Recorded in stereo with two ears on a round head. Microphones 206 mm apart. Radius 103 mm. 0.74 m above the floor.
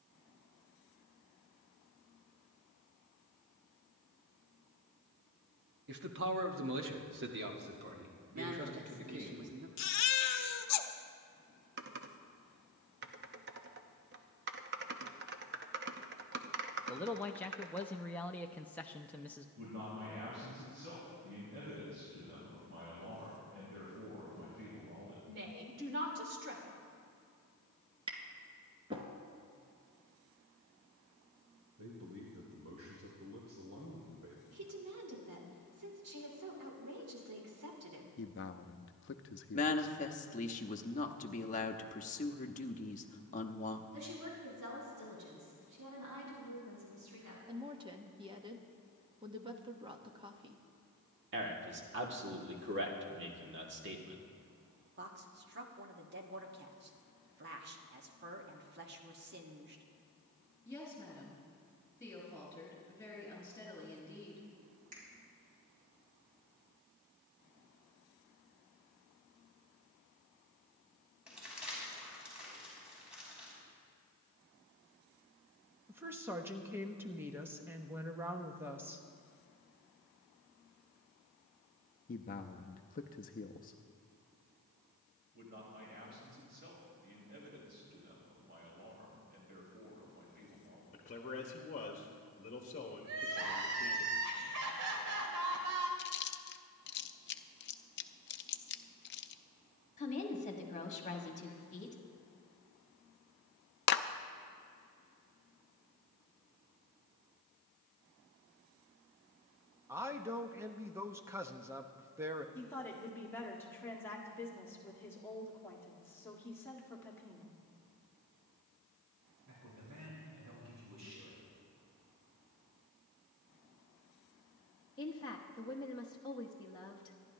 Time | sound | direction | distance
5.9 | a man speaking | 45° right (ahead or behind) | 1.1 m
8.3 | a woman speaking | 65° right (ahead or behind) | 1.4 m
9.8 | a baby crying | 75° left (ahead or behind) | 0.8 m
11.8 | typing on a keyboard | 45° right (ahead or behind) | 0.8 m
16.9 | a man speaking | 5° left (ahead or behind) | 0.5 m
19.6 | a man speaking | 55° right (ahead or behind) | 4.5 m
25.3 | a woman speaking | 50° right (ahead or behind) | 2.5 m
28.1 | tapping | 20° right (ahead or behind) | 1.8 m
31.8 | a man speaking | 65° right (ahead or behind) | 2 m
34.5 | a woman speaking | 70° right (ahead or behind) | 3 m
38.2 | a man speaking | 50° left (ahead or behind) | 0.7 m
39.5 | a woman speaking | 30° left (ahead or behind) | 1.0 m
43.9 | a woman speaking | 85° right | 6 m
47.5 | a woman speaking | 20° right (ahead or behind) | 1.0 m
51.3 | a man speaking | 50° right (ahead or behind) | 1.9 m
55.0 | a woman speaking | 45° right (ahead or behind) | 1.6 m
60.6 | a woman speaking | 10° left (ahead or behind) | 4.5 m
64.9 | a finger snap | 35° right (ahead or behind) | 4 m
71.3 | crumpling | 5° right (ahead or behind) | 5.5 m
75.9 | a woman speaking | 10° right (ahead or behind) | 0.9 m
82.1 | a man speaking | 35° left (ahead or behind) | 0.6 m
85.3 | a man speaking | 40° right (ahead or behind) | 4.5 m
90.9 | a man speaking | 30° left (ahead or behind) | 1.3 m
93.0 | crying | 70° right (ahead or behind) | 2 m
96.0 | chewing | 45° left (ahead or behind) | 0.6 m
100.0 | a woman speaking | 30° left (ahead or behind) | 1.6 m
103.9 | a clap | 45° left (ahead or behind) | 0.5 m
109.9 | a man speaking | 10° right (ahead or behind) | 0.7 m
112.5 | a woman speaking | 10° left (ahead or behind) | 1.8 m
119.5 | a man speaking | 80° right | 3.5 m
125.0 | a woman speaking | 20° left (ahead or behind) | 1.0 m